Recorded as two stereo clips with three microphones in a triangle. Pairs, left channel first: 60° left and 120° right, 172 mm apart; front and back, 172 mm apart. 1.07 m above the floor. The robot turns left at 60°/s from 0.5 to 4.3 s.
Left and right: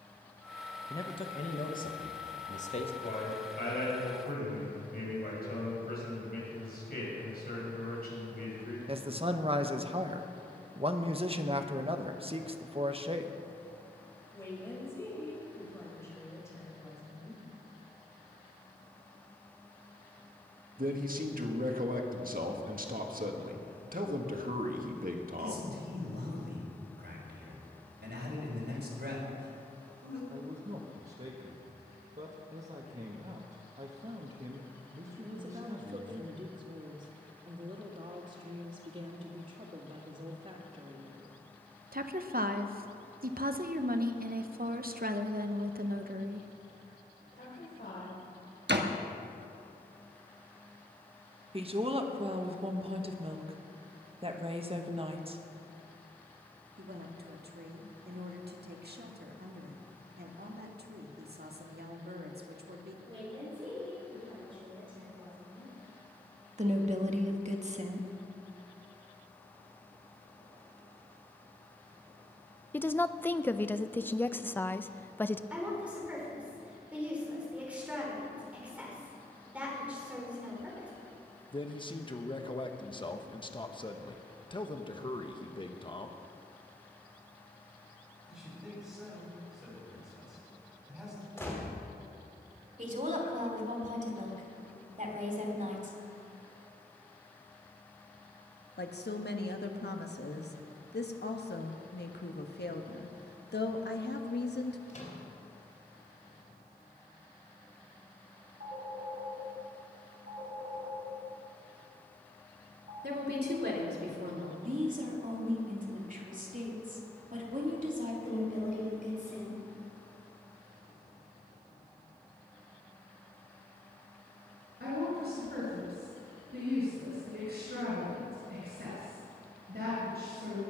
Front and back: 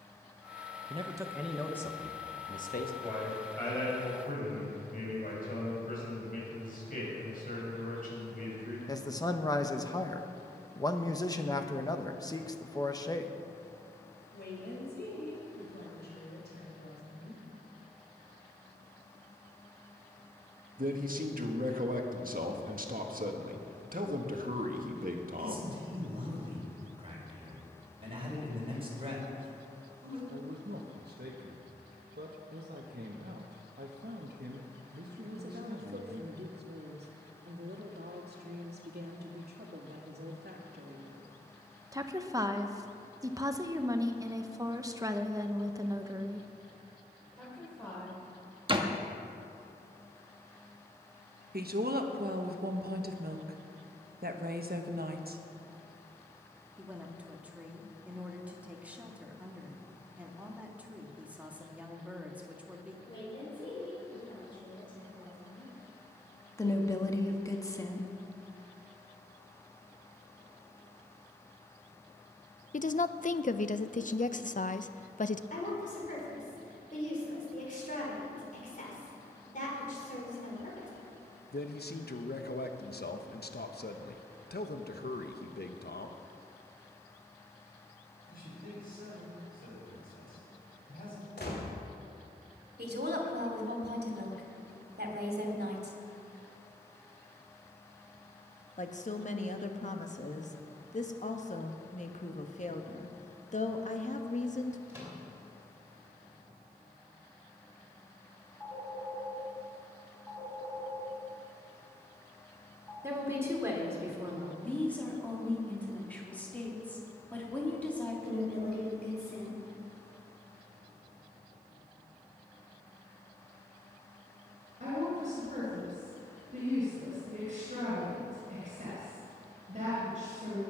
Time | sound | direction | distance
0.9 | a man speaking | 130° left | 1.2 m
3.0 | a man speaking | 110° left | 5.5 m
8.9 | a man speaking | 65° right | 0.9 m
14.3 | a woman speaking | 15° right | 4.5 m
20.8 | a man speaking | 150° right | 1.5 m
25.4 | a man speaking | 125° right | 4.5 m
30.3 | a man speaking | 165° right | 1.2 m
35.2 | a woman speaking | 165° right | 2 m
41.9 | a woman speaking | 115° right | 0.8 m
47.3 | a woman speaking | 75° left | 3.5 m
48.7 | a door slam | 120° right | 1.1 m
51.5 | a woman speaking | 170° right | 1.2 m
56.8 | a woman speaking | 100° right | 1.7 m
63.0 | a woman speaking | 60° right | 4.5 m
66.6 | a woman speaking | 70° right | 1.4 m
72.7 | a woman speaking | 15° right | 0.6 m
75.5 | a woman speaking | 40° right | 4.5 m
81.5 | a man speaking | straight ahead | 1.1 m
88.3 | a man speaking | 35° right | 6 m
91.4 | a gunshot | 15° right | 2.5 m
92.8 | a woman speaking | 160° right | 2.5 m
98.8 | a woman speaking | 45° left | 1.2 m
104.9 | a microwave | 105° left | 3.5 m
108.6 | a phone ringing | 80° right | 5.5 m
113.0 | a woman speaking | 105° right | 3 m
114.6 | a woman speaking | 80° right | 3 m
118.2 | a woman speaking | 20° left | 6 m
124.8 | a woman speaking | 135° right | 5 m